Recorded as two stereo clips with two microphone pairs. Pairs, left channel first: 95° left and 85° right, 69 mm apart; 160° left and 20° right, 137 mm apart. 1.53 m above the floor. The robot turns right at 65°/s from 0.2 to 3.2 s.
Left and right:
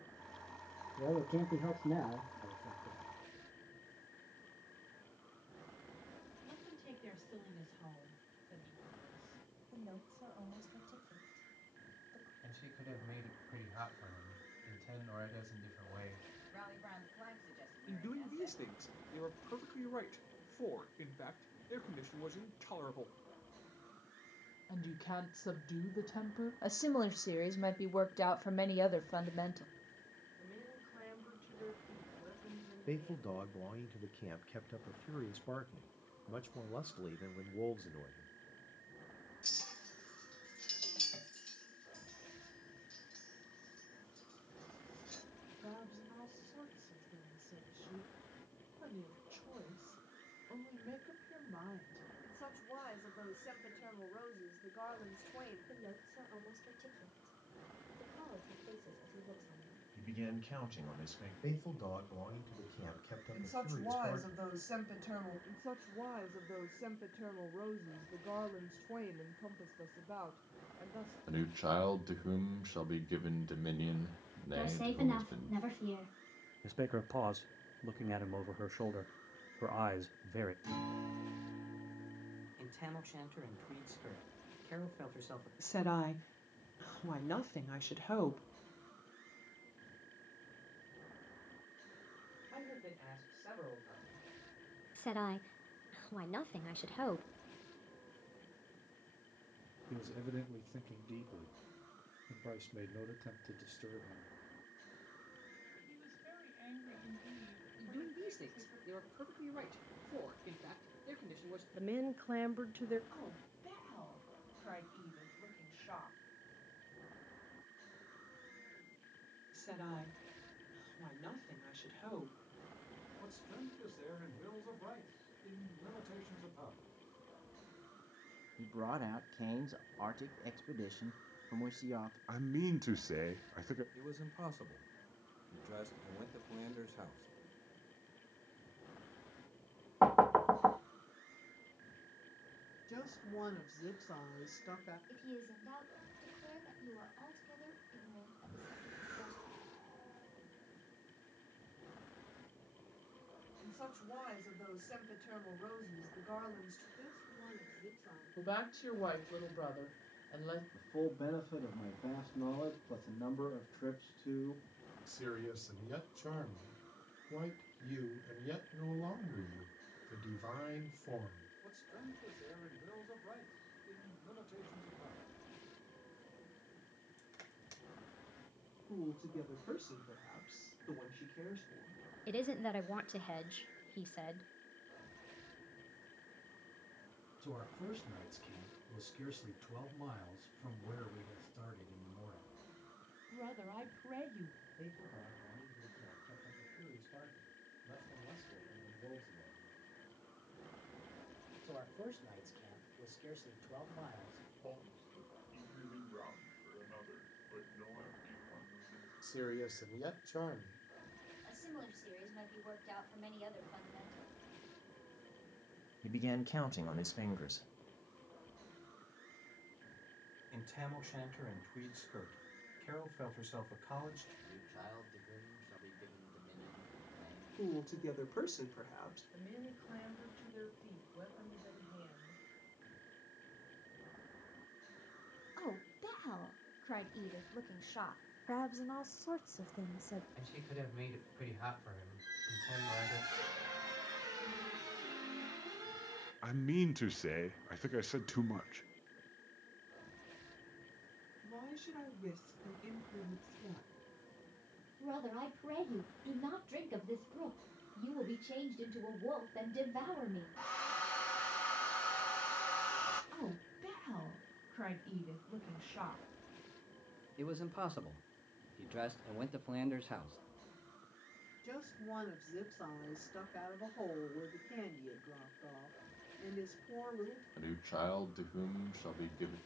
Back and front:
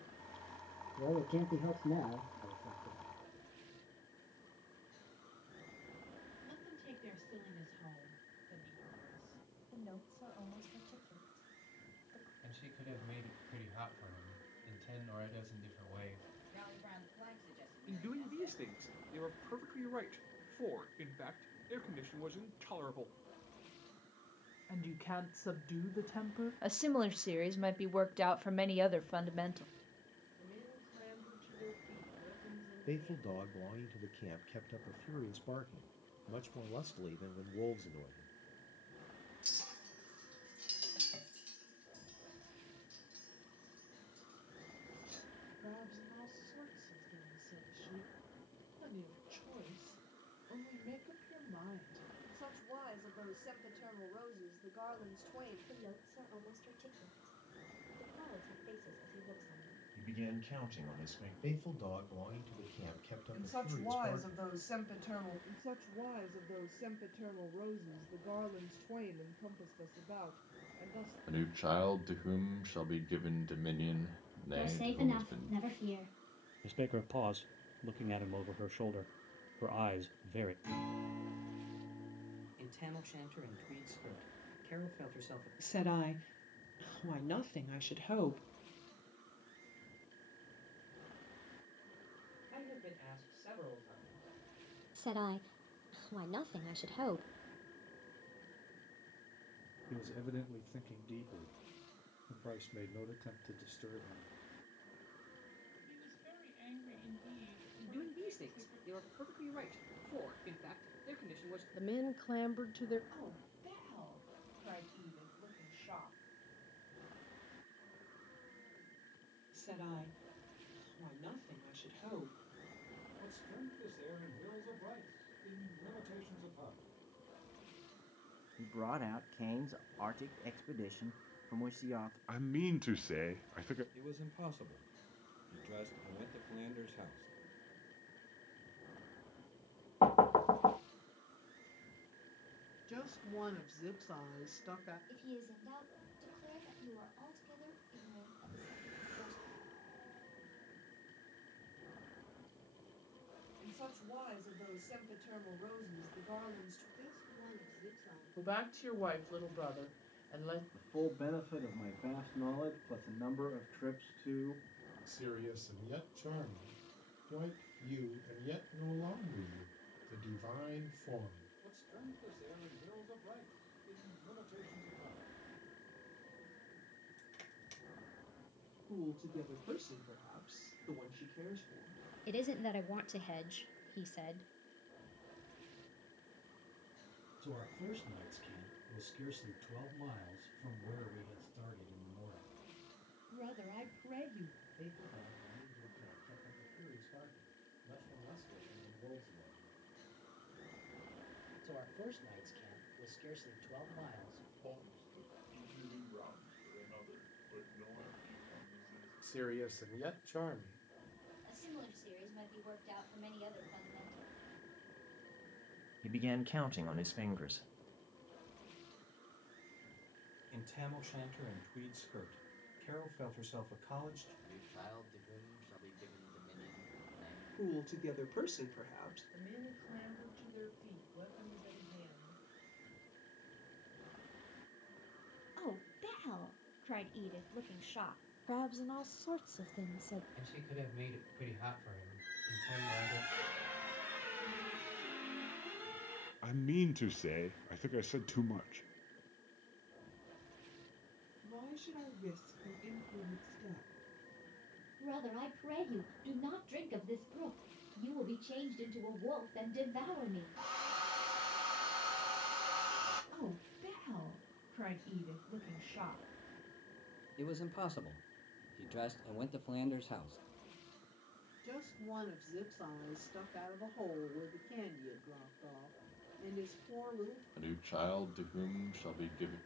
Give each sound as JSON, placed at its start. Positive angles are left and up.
{"t": 1.0, "sound": "a man speaking", "azimuth_deg": 130, "distance_m": 0.9}
{"t": 6.5, "sound": "a woman speaking", "azimuth_deg": 5, "distance_m": 6.0}
{"t": 9.7, "sound": "a woman speaking", "azimuth_deg": -125, "distance_m": 3.0}
{"t": 12.4, "sound": "a man speaking", "azimuth_deg": -50, "distance_m": 3.5}
{"t": 16.5, "sound": "a woman speaking", "azimuth_deg": -20, "distance_m": 7.5}
{"t": 17.9, "sound": "a man speaking", "azimuth_deg": 55, "distance_m": 0.9}
{"t": 24.7, "sound": "a woman speaking", "azimuth_deg": 85, "distance_m": 0.7}
{"t": 26.6, "sound": "a woman speaking", "azimuth_deg": 60, "distance_m": 0.7}
{"t": 30.4, "sound": "a woman speaking", "azimuth_deg": -20, "distance_m": 8.0}
{"t": 32.9, "sound": "a man speaking", "azimuth_deg": 165, "distance_m": 0.5}
{"t": 39.4, "sound": "a clink", "azimuth_deg": 40, "distance_m": 0.7}
{"t": 45.6, "sound": "a woman speaking", "azimuth_deg": -30, "distance_m": 2.0}
{"t": 52.2, "sound": "a woman speaking", "azimuth_deg": 35, "distance_m": 1.6}
{"t": 55.7, "sound": "a woman speaking", "azimuth_deg": -60, "distance_m": 2.5}
{"t": 60.0, "sound": "a man speaking", "azimuth_deg": -10, "distance_m": 3.0}
{"t": 61.4, "sound": "a man speaking", "azimuth_deg": 125, "distance_m": 2.5}
{"t": 63.3, "sound": "a woman speaking", "azimuth_deg": -125, "distance_m": 3.0}
{"t": 65.5, "sound": "a woman speaking", "azimuth_deg": -25, "distance_m": 0.6}
{"t": 71.3, "sound": "a man speaking", "azimuth_deg": -80, "distance_m": 1.2}
{"t": 74.5, "sound": "a woman speaking", "azimuth_deg": -15, "distance_m": 6.5}
{"t": 76.6, "sound": "a man speaking", "azimuth_deg": -55, "distance_m": 0.6}
{"t": 80.6, "sound": "a guitar", "azimuth_deg": -95, "distance_m": 2.0}
{"t": 82.6, "sound": "a man speaking", "azimuth_deg": -30, "distance_m": 1.4}
{"t": 85.6, "sound": "a woman speaking", "azimuth_deg": 145, "distance_m": 1.0}
{"t": 92.5, "sound": "a man speaking", "azimuth_deg": -25, "distance_m": 4.0}
{"t": 95.0, "sound": "a woman speaking", "azimuth_deg": 30, "distance_m": 0.6}
{"t": 99.9, "sound": "a man speaking", "azimuth_deg": -125, "distance_m": 1.0}
{"t": 105.9, "sound": "a woman speaking", "azimuth_deg": -35, "distance_m": 4.5}
{"t": 107.8, "sound": "a man speaking", "azimuth_deg": -100, "distance_m": 1.6}
{"t": 111.7, "sound": "a woman speaking", "azimuth_deg": -145, "distance_m": 0.6}
{"t": 113.1, "sound": "a woman speaking", "azimuth_deg": 10, "distance_m": 4.0}
{"t": 119.5, "sound": "a woman speaking", "azimuth_deg": 5, "distance_m": 4.5}
{"t": 123.2, "sound": "a man speaking", "azimuth_deg": 10, "distance_m": 7.5}
{"t": 128.6, "sound": "a man speaking", "azimuth_deg": -90, "distance_m": 0.5}
{"t": 132.3, "sound": "a man speaking", "azimuth_deg": -100, "distance_m": 0.6}
{"t": 133.9, "sound": "a man speaking", "azimuth_deg": -50, "distance_m": 0.9}
{"t": 140.0, "sound": "knocking", "azimuth_deg": -165, "distance_m": 0.6}
{"t": 142.9, "sound": "a woman speaking", "azimuth_deg": 60, "distance_m": 1.5}
{"t": 145.1, "sound": "a woman speaking", "azimuth_deg": 25, "distance_m": 3.5}
{"t": 148.4, "sound": "a whoosh", "azimuth_deg": -15, "distance_m": 3.5}
{"t": 153.6, "sound": "a woman speaking", "azimuth_deg": 15, "distance_m": 5.0}
{"t": 156.9, "sound": "a woman speaking", "azimuth_deg": -20, "distance_m": 8.0}
{"t": 158.4, "sound": "a woman speaking", "azimuth_deg": 90, "distance_m": 1.9}
{"t": 160.7, "sound": "a man speaking", "azimuth_deg": 85, "distance_m": 1.5}
{"t": 165.1, "sound": "a man speaking", "azimuth_deg": -5, "distance_m": 5.0}
{"t": 171.6, "sound": "a man speaking", "azimuth_deg": 10, "distance_m": 3.0}
{"t": 177.2, "sound": "crushing", "azimuth_deg": -50, "distance_m": 1.7}
{"t": 178.9, "sound": "a woman speaking", "azimuth_deg": 25, "distance_m": 2.5}
{"t": 182.3, "sound": "a woman speaking", "azimuth_deg": 165, "distance_m": 0.8}
{"t": 187.4, "sound": "a man speaking", "azimuth_deg": 10, "distance_m": 7.0}
{"t": 193.3, "sound": "a woman speaking", "azimuth_deg": -25, "distance_m": 1.0}
{"t": 194.8, "sound": "a man speaking", "azimuth_deg": -5, "distance_m": 4.0}
{"t": 201.6, "sound": "a man speaking", "azimuth_deg": -35, "distance_m": 1.8}
{"t": 204.6, "sound": "a man speaking", "azimuth_deg": 0, "distance_m": 7.0}
{"t": 209.2, "sound": "a man speaking", "azimuth_deg": 80, "distance_m": 1.4}
{"t": 211.4, "sound": "a woman speaking", "azimuth_deg": 5, "distance_m": 5.0}
{"t": 216.0, "sound": "a man speaking", "azimuth_deg": 55, "distance_m": 0.7}
{"t": 220.5, "sound": "a man speaking", "azimuth_deg": -20, "distance_m": 4.0}
{"t": 224.4, "sound": "a man speaking", "azimuth_deg": -135, "distance_m": 2.0}
{"t": 227.6, "sound": "a woman speaking", "azimuth_deg": 130, "distance_m": 2.0}
{"t": 229.3, "sound": "a woman speaking", "azimuth_deg": -15, "distance_m": 8.0}
{"t": 235.6, "sound": "a woman speaking", "azimuth_deg": 120, "distance_m": 0.9}
{"t": 238.5, "sound": "a woman speaking", "azimuth_deg": 135, "distance_m": 0.6}
{"t": 240.3, "sound": "a man speaking", "azimuth_deg": 0, "distance_m": 7.5}
{"t": 242.2, "sound": "a squeak", "azimuth_deg": -95, "distance_m": 1.1}
{"t": 246.4, "sound": "a man speaking", "azimuth_deg": -175, "distance_m": 0.5}
{"t": 251.4, "sound": "a woman speaking", "azimuth_deg": 15, "distance_m": 6.0}
{"t": 255.0, "sound": "a woman speaking", "azimuth_deg": -30, "distance_m": 1.9}
{"t": 260.6, "sound": "a hair dryer", "azimuth_deg": 25, "distance_m": 1.9}
{"t": 263.3, "sound": "a woman speaking", "azimuth_deg": -5, "distance_m": 1.8}
{"t": 267.4, "sound": "a man speaking", "azimuth_deg": -155, "distance_m": 0.9}
{"t": 271.6, "sound": "a woman speaking", "azimuth_deg": 25, "distance_m": 2.5}
{"t": 277.6, "sound": "a man speaking", "azimuth_deg": 115, "distance_m": 1.4}